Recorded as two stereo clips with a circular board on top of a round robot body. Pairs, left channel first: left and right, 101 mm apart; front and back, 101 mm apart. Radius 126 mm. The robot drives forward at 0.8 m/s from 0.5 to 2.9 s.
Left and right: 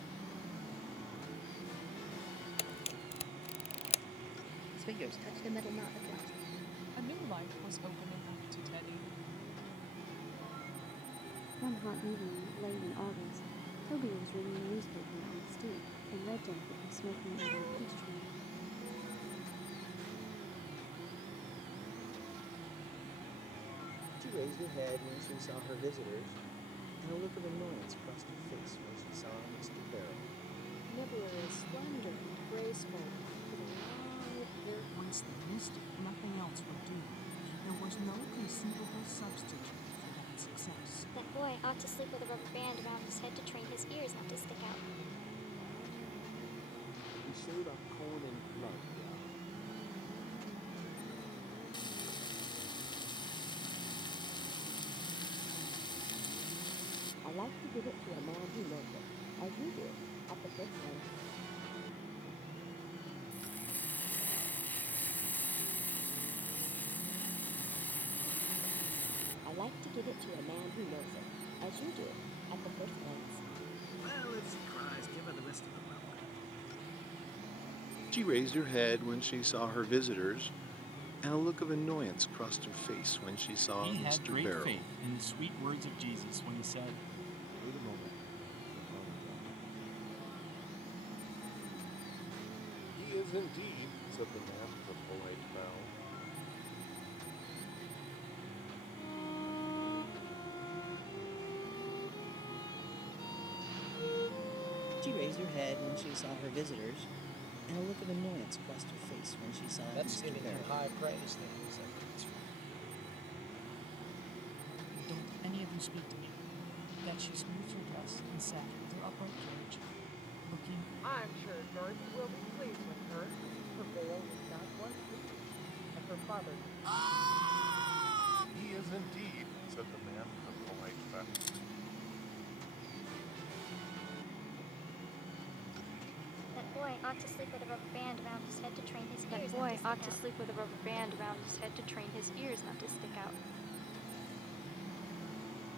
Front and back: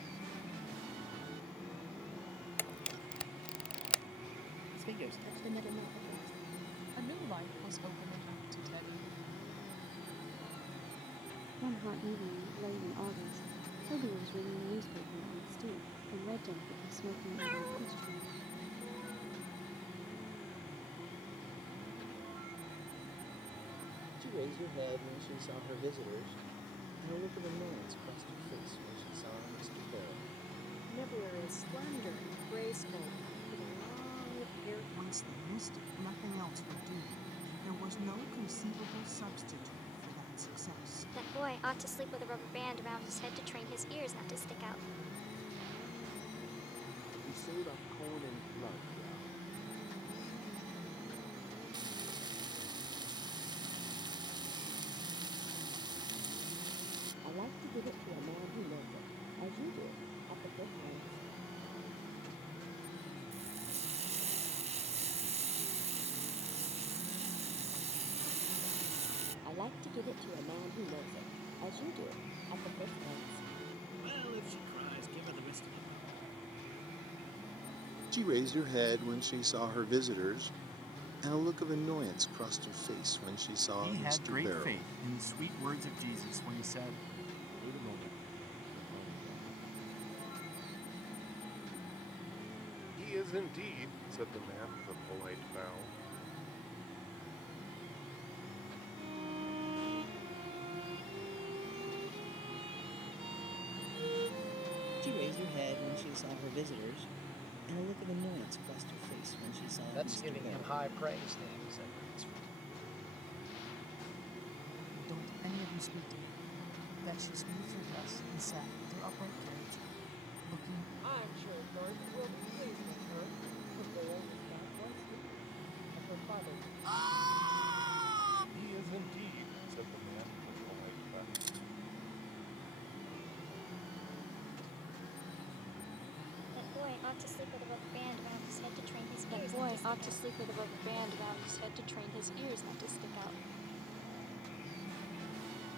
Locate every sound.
2.6 s a camera shutter: 70° left; by 4.0 s 80° left
4.8 s a woman speaking: 175° right
7.0 s a woman speaking: 130° right
11.6 s a woman speaking: 140° left
17.4 s a cat meowing: 105° right
24.2 s a man speaking: 145° right
30.9 s a woman speaking: 60° left
34.9 s a woman speaking: 125° left
41.1 s a woman speaking: 90° left
47.2 s a man speaking: 55° left
51.7 s frying: 135° left
57.2 s a woman speaking: 165° left
63.3 s frying: 165° left
69.5 s a woman speaking: 130° right
74.0 s a man speaking: 155° left
78.1 s a man speaking: 160° left
83.8 s a man speaking: 115° right
87.6 s a man speaking: 140° right
93.0 s a man speaking: 100° left
99.0 s a violin: 145° left
105.0 s a man speaking: 175° right
109.9 s a man speaking: 100° right
114.9 s a man speaking: 120° right
121.0 s a woman speaking: 165° left
123.8 s a woman speaking: 170° right
126.8 s a scream: 130° right
128.6 s a man speaking: 175° left
131.3 s a camera shutter: 135° left
136.6 s a woman speaking: 170° left
139.3 s a woman speaking: 165° right